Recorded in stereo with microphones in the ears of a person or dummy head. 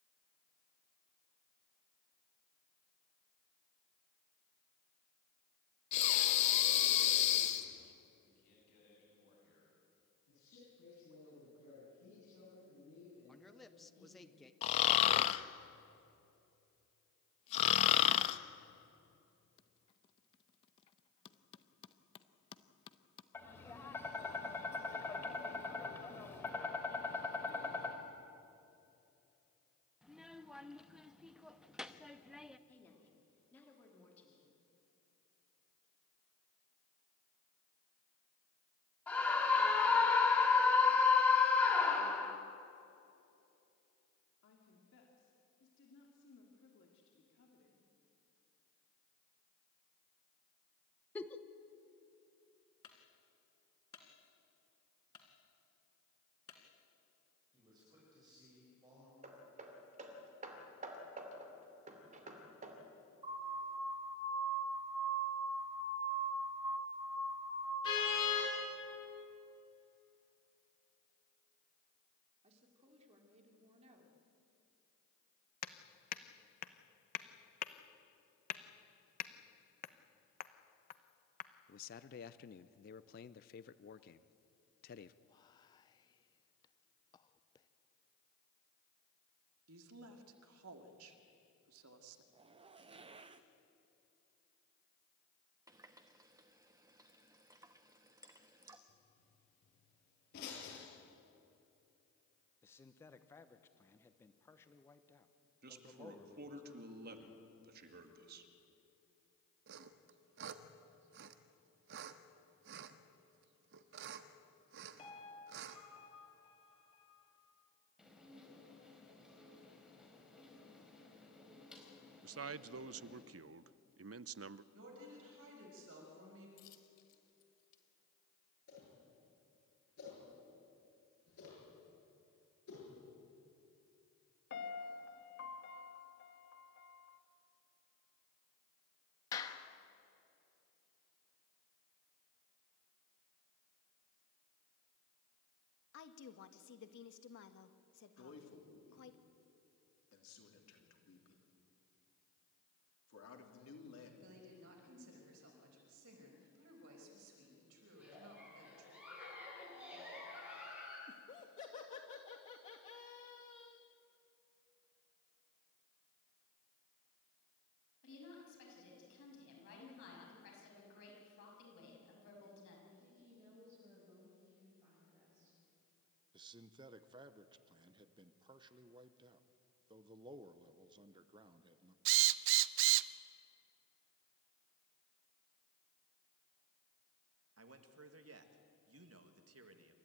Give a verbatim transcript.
Can't get any more here. The ship raced away over the clearing. He suffered from knee and On her lips was a gay. No one, because Peacock don't lay it. Say nothing. Not a word more to you. I confess, this did not seem a privilege to be coveted. He was quick to see long. I suppose you are maybe worn out. It was Saturday afternoon, and they were playing their favorite war game. Teddy wide open. She's left college, Priscilla said. The synthetic fabrics plant had been partially wiped out. Just before a quarter to eleven that she heard this. Besides those who were killed, immense number. Nor did it hide itself from me. I do want to see the Venus de Milo, said Paul. Joyful quite. And soon it turned to weeping. For out of the new land. Billy did not consider herself much of a singer, but her voice was sweet and true, if not But he had not expected it to come to him riding high on the crest of a great frothing wave of verbal development. He knows where lonely can find rest. The synthetic fabrics plant had been partially wiped out, though the lower levels underground had not. I went further yet. You know the tyranny of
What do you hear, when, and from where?
5.9 s breathing: 45° left (ahead or behind), 1.6 m
8.2 s a man speaking: 70° left (ahead or behind), 9.5 m
10.3 s a man speaking: 80° left, 9.5 m
13.3 s a man speaking: centre (ahead or behind), 0.6 m
14.6 s snoring: 40° left (ahead or behind), 0.7 m
19.6 s typing on a keyboard: 30° left (ahead or behind), 0.8 m
23.3 s tapping: 15° left (ahead or behind), 2.5 m
30.0 s a child speaking: 5° right (ahead or behind), 0.8 m
32.7 s a woman speaking: 10° left (ahead or behind), 3 m
39.1 s a scream: 10° left (ahead or behind), 2 m
44.4 s a woman speaking: 70° left (ahead or behind), 2.5 m
51.1 s a giggle: 10° left (ahead or behind), 0.9 m
52.8 s a clunk: 25° left (ahead or behind), 2 m
57.5 s a man speaking: 20° right (ahead or behind), 6 m
59.2 s hammering: 40° right (ahead or behind), 2.5 m
63.2 s a siren: 30° right (ahead or behind), 7 m; by 67.7 s 35° right (ahead or behind), 9.5 m
67.8 s a car horn: 25° left (ahead or behind), 7 m
72.4 s a woman speaking: 35° right (ahead or behind), 2.5 m
75.6 s hammering: 45° left (ahead or behind), 0.9 m
81.7 s a man speaking: 40° left (ahead or behind), 0.5 m
85.2 s whispering: 15° left (ahead or behind), 0.6 m
89.7 s a woman speaking: 85° right, 2 m
92.3 s a zipper: 25° right (ahead or behind), 0.8 m
95.7 s a running tap: 15° right (ahead or behind), 1.0 m
98.9 s a pop: 60° left (ahead or behind), 6 m
102.6 s a man speaking: 10° left (ahead or behind), 1.0 m
105.6 s a man speaking: 55° right (ahead or behind), 2 m
109.7 s sawing: 60° right (ahead or behind), 1.0 m
115.0 s a piano: 35° left (ahead or behind), 4 m
118.0 s dishes clattering: centre (ahead or behind), 4.5 m
122.2 s a man speaking: 70° right (ahead or behind), 0.5 m
124.7 s a woman speaking: 75° right (ahead or behind), 6.5 m
126.6 s a dropped coin: 55° left (ahead or behind), 1.9 m
128.7 s a whoosh: 80° left, 9 m
134.5 s a piano: 60° left (ahead or behind), 1.4 m
139.3 s a clap: 20° left (ahead or behind), 1.4 m
145.9 s a woman speaking: 70° left (ahead or behind), 1.4 m
148.2 s a man speaking: 80° left, 3 m
154.2 s a woman speaking: 75° right (ahead or behind), 5 m
157.9 s a giggle: 10° right (ahead or behind), 9.5 m
161.1 s laughter: 40° left (ahead or behind), 2.5 m
168.0 s a woman speaking: 75° left (ahead or behind), 7 m
172.9 s a woman speaking: 20° right (ahead or behind), 8 m
176.3 s a man speaking: 30° right (ahead or behind), 0.8 m
182.1 s a drill: 70° right (ahead or behind), 0.5 m
187.6 s a man speaking: 75° right (ahead or behind), 1.6 m